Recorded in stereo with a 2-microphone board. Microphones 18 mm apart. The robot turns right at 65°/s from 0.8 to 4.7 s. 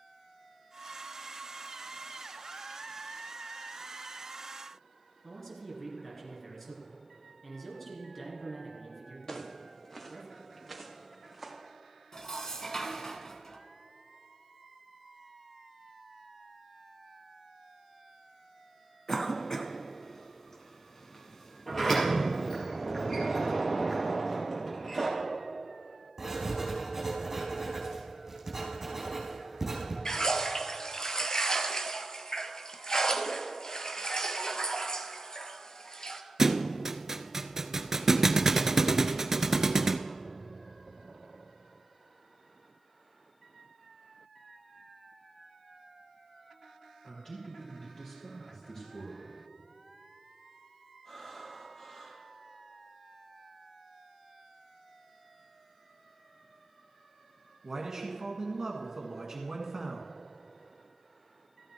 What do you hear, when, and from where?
5.2 s a man speaking: 15° left (ahead or behind), 2.5 m
9.3 s footsteps: 30° left (ahead or behind), 1.2 m; by 11.5 s centre (ahead or behind), 2.5 m
12.1 s dishes clattering: 30° left (ahead or behind), 1.0 m
19.1 s a cough: 25° left (ahead or behind), 1.1 m
21.7 s a sliding door: 20° left (ahead or behind), 3.5 m
26.2 s writing: 20° right (ahead or behind), 3.5 m
30.1 s a splash: 40° left (ahead or behind), 0.8 m
36.4 s a thud: 25° right (ahead or behind), 0.5 m
40.1 s a squeak: centre (ahead or behind), 1.2 m
47.0 s a man speaking: 30° left (ahead or behind), 3 m
51.0 s breathing: 30° left (ahead or behind), 4 m
57.6 s a man speaking: 30° right (ahead or behind), 1.5 m